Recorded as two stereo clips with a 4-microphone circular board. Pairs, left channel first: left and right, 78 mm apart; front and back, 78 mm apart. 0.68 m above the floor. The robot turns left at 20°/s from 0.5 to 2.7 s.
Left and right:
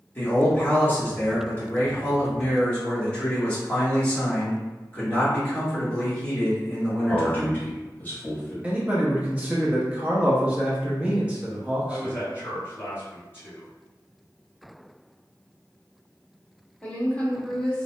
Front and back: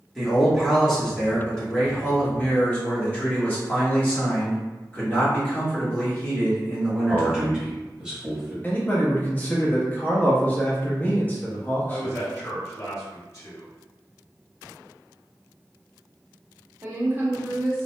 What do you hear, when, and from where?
0.1 s a man speaking: 85° left, 1.1 m; by 7.6 s 40° left, 1.1 m
7.1 s a man speaking: 115° left, 1.1 m
8.6 s a man speaking: 40° right, 0.6 m
11.9 s a man speaking: 40° left, 1.8 m
16.8 s a woman speaking: 150° left, 0.7 m